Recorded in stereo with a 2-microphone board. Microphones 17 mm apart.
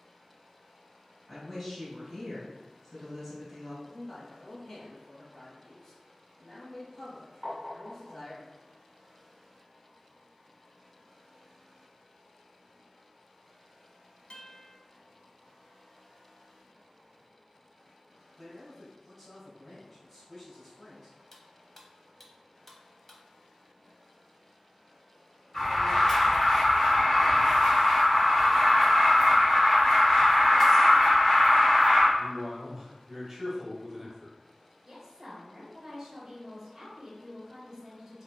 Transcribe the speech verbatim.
I wish she were here, said Elizabeth Elo. We got our own hand for our barbecues. Now made public. Most desire. When an elephant plucks off a branch and swishes his flanks, meanwhile, you're cheerful with an effort. Yes, sire, but I shall be most happy if you will condescend to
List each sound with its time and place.
1.3 s a woman speaking: 5° right (ahead or behind), 2.0 m
3.8 s a man speaking: 25° left (ahead or behind), 1.2 m
7.4 s tapping: 30° right (ahead or behind), 1.0 m
14.3 s a guitar: 65° left (ahead or behind), 0.5 m
18.4 s a man speaking: 10° left (ahead or behind), 1.9 m
21.3 s cutlery clinking: 10° left (ahead or behind), 0.6 m
25.5 s an alarm: 35° left (ahead or behind), 1.7 m
32.2 s a man speaking: 15° right (ahead or behind), 0.9 m
34.9 s a woman speaking: 15° right (ahead or behind), 0.9 m